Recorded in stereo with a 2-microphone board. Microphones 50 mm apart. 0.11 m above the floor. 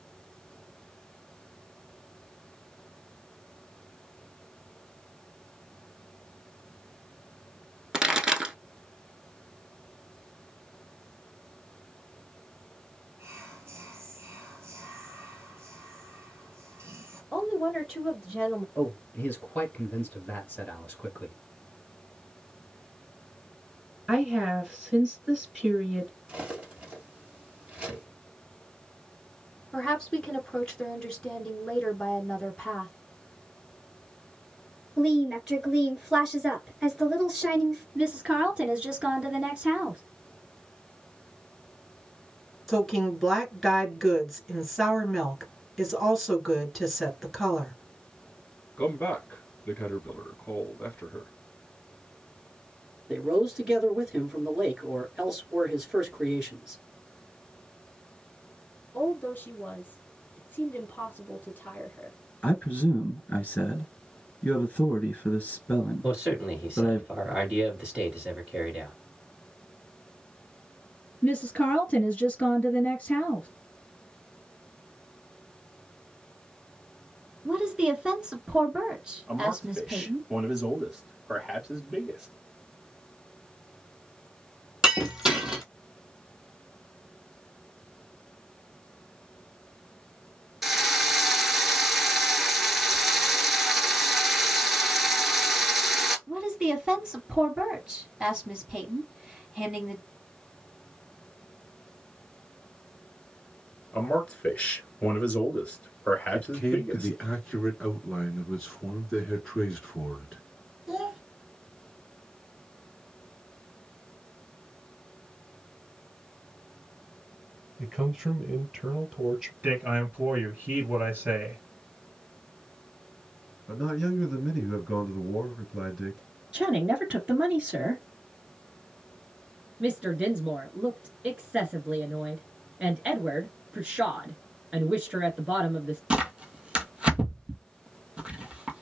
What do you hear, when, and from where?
7.9 s a pop: 15° right (ahead or behind), 0.7 m
13.2 s whispering: 50° right (ahead or behind), 1.9 m
17.3 s a woman speaking: centre (ahead or behind), 1.5 m
18.8 s a man speaking: 25° left (ahead or behind), 1.5 m
24.1 s a woman speaking: 20° right (ahead or behind), 1.4 m
26.3 s cutlery clinking: 30° right (ahead or behind), 1.5 m
29.7 s a woman speaking: 15° left (ahead or behind), 1.1 m
35.0 s a woman speaking: 5° right (ahead or behind), 1.9 m
38.0 s a woman speaking: 20° right (ahead or behind), 1.1 m
42.7 s a woman speaking: centre (ahead or behind), 1.4 m
48.8 s a man speaking: 20° left (ahead or behind), 1.4 m
53.1 s a man speaking: 5° right (ahead or behind), 1.8 m
58.9 s a woman speaking: 30° left (ahead or behind), 1.7 m
62.4 s a man speaking: 30° left (ahead or behind), 2 m
66.0 s a man speaking: 25° right (ahead or behind), 2.0 m
71.2 s a woman speaking: 20° left (ahead or behind), 1.2 m
77.5 s a woman speaking: 20° right (ahead or behind), 1.1 m
79.3 s a man speaking: 5° right (ahead or behind), 1.4 m
84.8 s breaking glass: 15° right (ahead or behind), 1.0 m
90.6 s a drill: 5° right (ahead or behind), 0.6 m
96.3 s a woman speaking: 20° right (ahead or behind), 2 m
103.9 s a man speaking: 25° left (ahead or behind), 1.3 m
106.3 s a man speaking: 5° left (ahead or behind), 1.1 m
110.9 s a child speaking: 10° right (ahead or behind), 0.8 m
117.8 s a man speaking: 5° right (ahead or behind), 1.3 m
119.6 s a man speaking: 40° right (ahead or behind), 2 m
123.7 s a man speaking: centre (ahead or behind), 1.6 m
126.5 s a woman speaking: 15° right (ahead or behind), 1.5 m
129.8 s a woman speaking: 25° right (ahead or behind), 1.2 m
136.1 s tearing paper: 25° right (ahead or behind), 0.8 m